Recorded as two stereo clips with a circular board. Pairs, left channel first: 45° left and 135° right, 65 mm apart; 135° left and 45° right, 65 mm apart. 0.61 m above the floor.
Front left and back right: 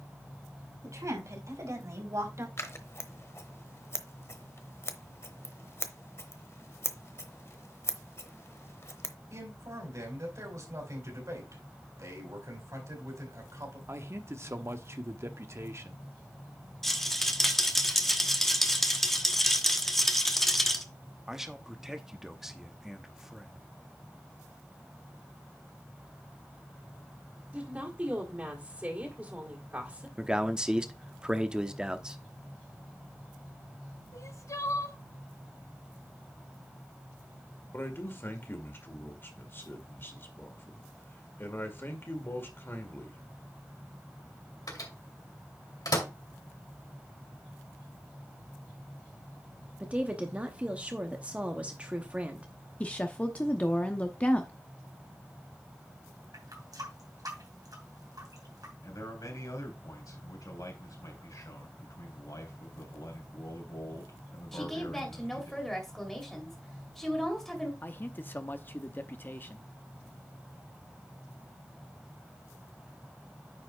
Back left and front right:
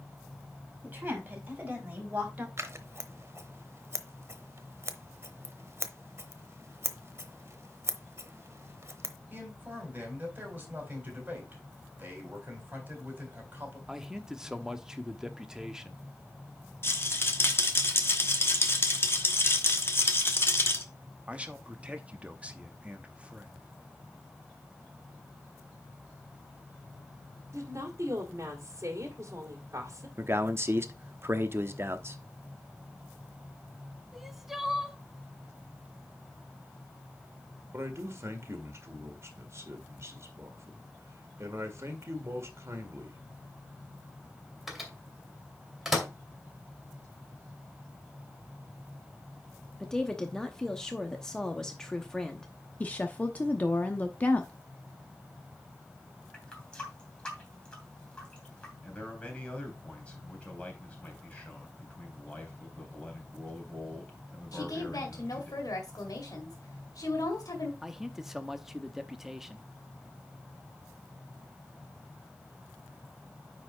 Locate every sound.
0.8 s a woman speaking: 105° right, 5 m; by 2.5 s 110° right, 3 m
2.6 s scissors: straight ahead, 0.9 m
9.3 s a man speaking: 105° right, 4 m
13.9 s a man speaking: 120° right, 1.0 m
16.8 s a rattle: 130° left, 1.1 m
21.3 s a man speaking: 65° right, 0.9 m
27.5 s a woman speaking: 75° right, 2.5 m
30.2 s a man speaking: 65° right, 0.9 m
34.1 s crying: 40° left, 0.7 m
37.7 s a man speaking: 5° right, 1.8 m
44.7 s a microwave: 40° left, 2.5 m
49.8 s a woman speaking: 155° right, 0.9 m
52.8 s a woman speaking: 95° left, 0.8 m
56.3 s a running tap: 150° right, 2.5 m
58.8 s a man speaking: 65° left, 3.5 m
64.5 s a woman speaking: 130° left, 2 m
67.8 s a man speaking: 35° left, 0.7 m